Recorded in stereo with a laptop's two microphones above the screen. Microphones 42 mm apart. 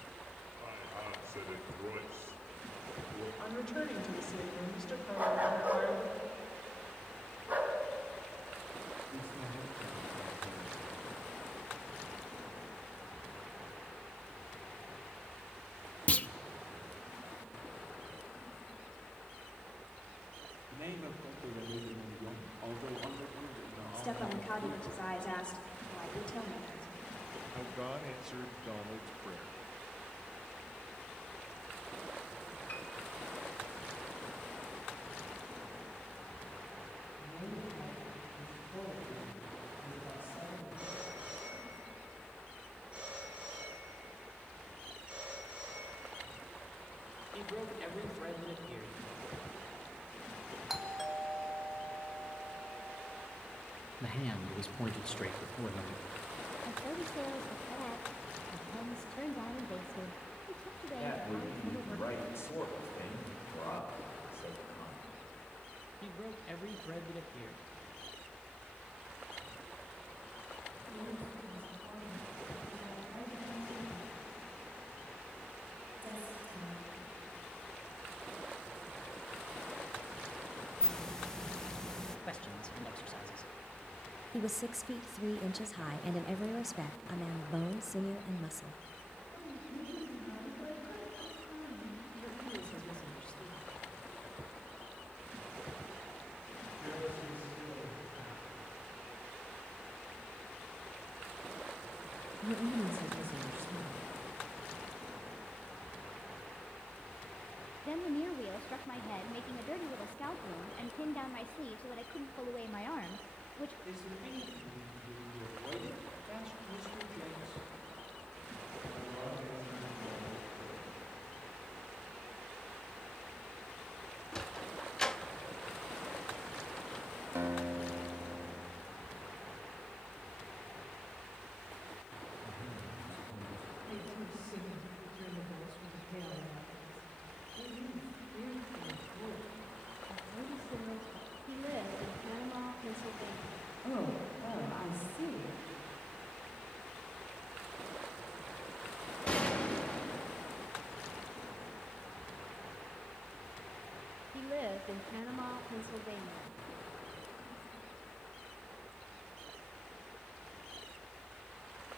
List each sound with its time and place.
0.6 s a man speaking: 90° right, 2 m
3.4 s a woman speaking: 15° left (ahead or behind), 5 m
5.2 s a dog barking: 40° right (ahead or behind), 4 m
9.1 s a man speaking: 80° right, 2.5 m
16.1 s a clunk: 35° left (ahead or behind), 0.6 m
20.7 s a man speaking: 75° right (ahead or behind), 2.5 m
23.9 s a woman speaking: 25° left (ahead or behind), 3.5 m
27.5 s a man speaking: 15° right (ahead or behind), 0.8 m
32.7 s a piano: 40° left (ahead or behind), 1.8 m
37.2 s a woman speaking: 50° left (ahead or behind), 7.5 m
40.8 s a phone ringing: 25° right (ahead or behind), 5.5 m
47.3 s a man speaking: 5° right (ahead or behind), 3.5 m
50.7 s a doorbell: 5° right (ahead or behind), 1.9 m
54.0 s a man speaking: 20° left (ahead or behind), 1.1 m
56.6 s a woman speaking: 20° left (ahead or behind), 0.6 m
61.0 s a man speaking: 75° left (ahead or behind), 4.5 m
66.0 s a man speaking: 20° left (ahead or behind), 1.0 m
70.9 s a woman speaking: 50° right (ahead or behind), 9.5 m
76.0 s a woman speaking: 40° right (ahead or behind), 5 m
80.8 s a hiss: 15° left (ahead or behind), 0.6 m
82.3 s a man speaking: 25° left (ahead or behind), 1.4 m
84.3 s a woman speaking: 5° right (ahead or behind), 0.6 m
89.3 s a woman speaking: 75° left (ahead or behind), 7 m
92.2 s a woman speaking: 25° left (ahead or behind), 2.5 m
96.8 s a man speaking: 45° right (ahead or behind), 7 m
102.4 s a woman speaking: 60° right (ahead or behind), 1.4 m
107.8 s a woman speaking: 35° left (ahead or behind), 0.5 m
113.8 s a man speaking: 20° right (ahead or behind), 1.9 m
118.8 s a man speaking: 60° right (ahead or behind), 7 m
124.3 s a sliding door: 15° left (ahead or behind), 0.6 m
127.3 s a guitar: 75° right (ahead or behind), 1.0 m
132.4 s a man speaking: 65° left (ahead or behind), 6 m
133.7 s a woman speaking: 25° left (ahead or behind), 3 m
140.1 s a woman speaking: 20° right (ahead or behind), 1.5 m
141.5 s a woman speaking: 55° right (ahead or behind), 1.3 m
143.8 s a woman speaking: 60° left (ahead or behind), 2.5 m
149.3 s a gunshot: 30° left (ahead or behind), 2 m
154.3 s a woman speaking: 45° right (ahead or behind), 0.7 m